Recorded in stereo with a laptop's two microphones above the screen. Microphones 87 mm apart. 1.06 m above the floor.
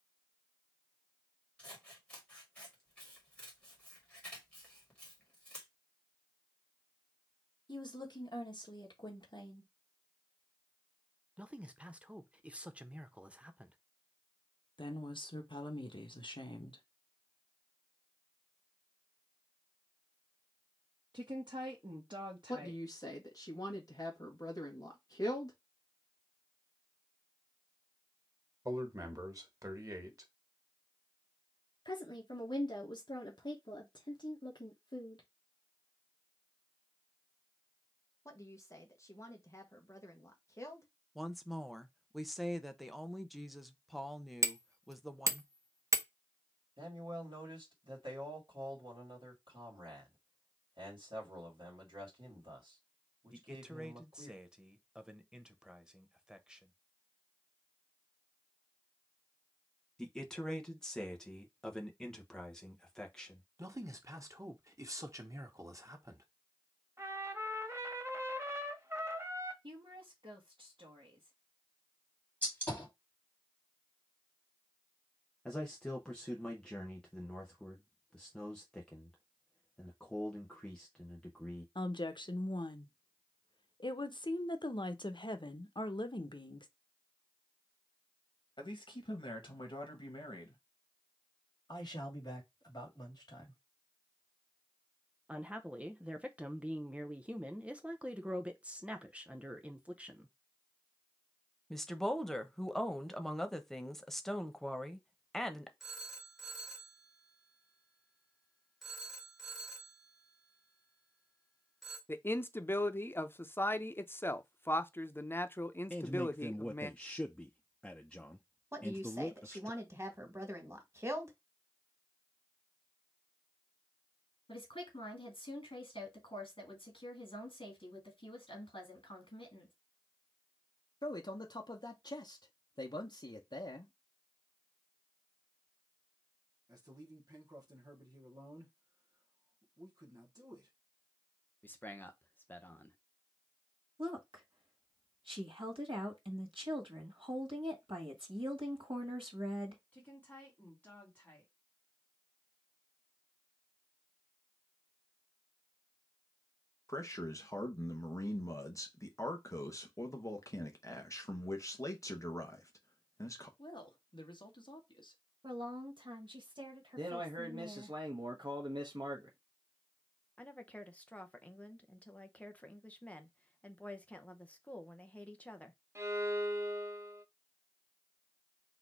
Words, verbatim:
He was looking earnestly at Gwynplaine. Nothing is past hope if such a miracle has happened. Then was Sir Palamedes ashamed. Chicken tight and dog tight. What do you say, that she wanted to have her brother-in-law killed? Colored members, thirty-eight. Presently from a window was thrown a plateful of tempting-looking food. What do you say, that she wanted to have her brother-in-law killed? Once more, we say that the only Jesus Paul knew was the one. Samuel noticed that they all called one another comrade, and several of them addressed him thus, which the iterated satiety of an enterprising affection. The iterated satiety of an enterprising affection. Nothing is past hope if such a miracle has happened. Humorous ghost stories. As I still pursued my journey to the northward, the snows thickened, and the cold increased in a degree. Objection one. It would seem that the lights of heaven are living beings. At least keep him there till my daughter be married. I shall be back about lunchtime. Unhappily, their victim, being merely human, is likely to grow a bit snappish under infliction. Mister Boulder, who owned, among other things, a stone quarry and an... The instability of society itself fosters the natural instability and to make them of what man. They should be, added John. What do you say, that she wanted to have her brother-in-law killed? But his quick mind had soon traced out the course that would secure his own safety with the fewest unpleasant concomitants. Throw it on the top of that chest. They won't see it there. As to leaving Pencroft and Herbert here alone, we could not do it. We sprang up, sped on. Look! She held it out, and the children, holding it by its yielding corners, read, Chicken tight and dog tight. Pressures harden the marine muds, the arkose, or the volcanic ash from which slates are derived. And it's called... Well, the result is obvious. For a long time she stared at her Then face I heard Missus Langmore call to Miss Margaret. I never cared a straw for England until I cared for English men, and boys can't love the school when they hate each other.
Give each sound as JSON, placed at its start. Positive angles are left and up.
{"t": 1.6, "sound": "scissors", "side_deg": 15, "distance_m": 1.8}
{"t": 7.7, "sound": "a woman speaking", "side_deg": 55, "distance_m": 1.6}
{"t": 11.4, "sound": "a man speaking", "side_deg": -15, "distance_m": 0.9}
{"t": 14.8, "sound": "a woman speaking", "side_deg": 70, "distance_m": 1.2}
{"t": 21.1, "sound": "a woman speaking", "side_deg": -60, "distance_m": 1.3}
{"t": 22.5, "sound": "a woman speaking", "side_deg": 40, "distance_m": 1.6}
{"t": 28.6, "sound": "a man speaking", "side_deg": -40, "distance_m": 1.6}
{"t": 31.9, "sound": "a woman speaking", "side_deg": 60, "distance_m": 1.2}
{"t": 38.2, "sound": "a woman speaking", "side_deg": 35, "distance_m": 1.1}
{"t": 41.1, "sound": "a woman speaking", "side_deg": 0, "distance_m": 0.5}
{"t": 44.4, "sound": "hammering", "side_deg": -35, "distance_m": 0.5}
{"t": 46.8, "sound": "a man speaking", "side_deg": -70, "distance_m": 1.7}
{"t": 53.3, "sound": "a man speaking", "side_deg": -10, "distance_m": 1.1}
{"t": 60.0, "sound": "a man speaking", "side_deg": 5, "distance_m": 1.0}
{"t": 63.6, "sound": "a man speaking", "side_deg": -35, "distance_m": 1.3}
{"t": 67.0, "sound": "a trumpet", "side_deg": -30, "distance_m": 1.0}
{"t": 69.6, "sound": "a woman speaking", "side_deg": -75, "distance_m": 1.3}
{"t": 72.4, "sound": "a gunshot", "side_deg": 20, "distance_m": 2.0}
{"t": 75.5, "sound": "a man speaking", "side_deg": 10, "distance_m": 0.7}
{"t": 81.8, "sound": "a woman speaking", "side_deg": 60, "distance_m": 0.8}
{"t": 88.6, "sound": "a man speaking", "side_deg": 65, "distance_m": 1.7}
{"t": 91.7, "sound": "a man speaking", "side_deg": 50, "distance_m": 2.0}
{"t": 95.3, "sound": "a woman speaking", "side_deg": -15, "distance_m": 0.5}
{"t": 101.7, "sound": "a woman speaking", "side_deg": 5, "distance_m": 1.0}
{"t": 105.8, "sound": "a phone ringing", "side_deg": 0, "distance_m": 1.3}
{"t": 112.1, "sound": "a man speaking", "side_deg": 25, "distance_m": 0.7}
{"t": 115.9, "sound": "a man speaking", "side_deg": 10, "distance_m": 0.5}
{"t": 118.7, "sound": "a woman speaking", "side_deg": -30, "distance_m": 1.7}
{"t": 124.5, "sound": "a woman speaking", "side_deg": 75, "distance_m": 2.0}
{"t": 131.0, "sound": "a man speaking", "side_deg": 55, "distance_m": 0.7}
{"t": 136.7, "sound": "a man speaking", "side_deg": -45, "distance_m": 1.3}
{"t": 141.6, "sound": "a man speaking", "side_deg": 20, "distance_m": 0.5}
{"t": 144.0, "sound": "a woman speaking", "side_deg": -80, "distance_m": 1.7}
{"t": 149.9, "sound": "a woman speaking", "side_deg": 20, "distance_m": 2.0}
{"t": 156.9, "sound": "a man speaking", "side_deg": 35, "distance_m": 0.8}
{"t": 163.6, "sound": "a woman speaking", "side_deg": 60, "distance_m": 1.3}
{"t": 165.4, "sound": "a woman speaking", "side_deg": -65, "distance_m": 1.0}
{"t": 167.0, "sound": "a man speaking", "side_deg": -55, "distance_m": 0.9}
{"t": 170.4, "sound": "a woman speaking", "side_deg": 15, "distance_m": 0.6}
{"t": 175.9, "sound": "a violin", "side_deg": -30, "distance_m": 0.5}